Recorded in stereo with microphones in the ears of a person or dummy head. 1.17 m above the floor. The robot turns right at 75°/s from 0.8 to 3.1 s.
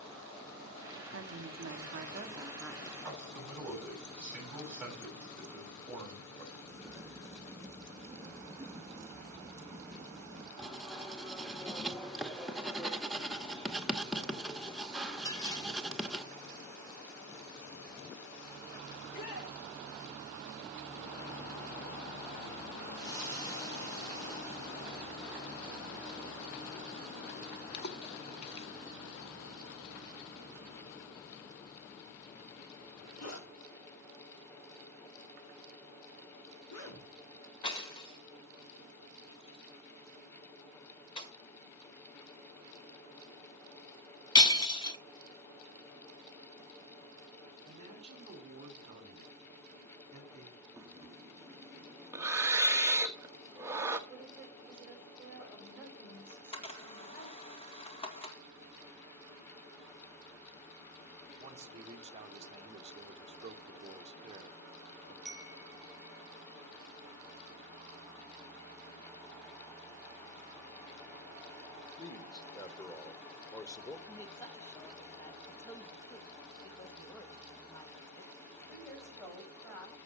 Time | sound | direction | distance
1.1 | a woman speaking | 110° right | 1.1 m
3.0 | a man speaking | 5° left (ahead or behind) | 8 m
6.5 | a crack | 10° right (ahead or behind) | 0.7 m
10.6 | writing | 5° right (ahead or behind) | 0.7 m
15.2 | dishes clattering | 25° left (ahead or behind) | 0.9 m
18.9 | a shout | 55° left (ahead or behind) | 5.5 m
22.9 | a splash | 25° left (ahead or behind) | 4 m
27.7 | a splash | 30° left (ahead or behind) | 0.8 m
32.8 | a zipper | 85° left | 3 m
37.6 | breaking glass | 30° left (ahead or behind) | 1.7 m
44.4 | breaking glass | 20° left (ahead or behind) | 0.7 m
47.7 | a man speaking | 30° right (ahead or behind) | 3.5 m
50.8 | breathing | 10° right (ahead or behind) | 1.2 m
54.1 | a woman speaking | 5° right (ahead or behind) | 5.5 m
56.3 | a camera shutter | 35° left (ahead or behind) | 1.5 m
61.4 | a man speaking | 25° right (ahead or behind) | 1.1 m
65.2 | a chime | centre (ahead or behind) | 0.7 m
72.0 | a man speaking | 20° left (ahead or behind) | 1.4 m
74.1 | a woman speaking | 25° left (ahead or behind) | 1.7 m
78.7 | a woman speaking | 5° left (ahead or behind) | 7.5 m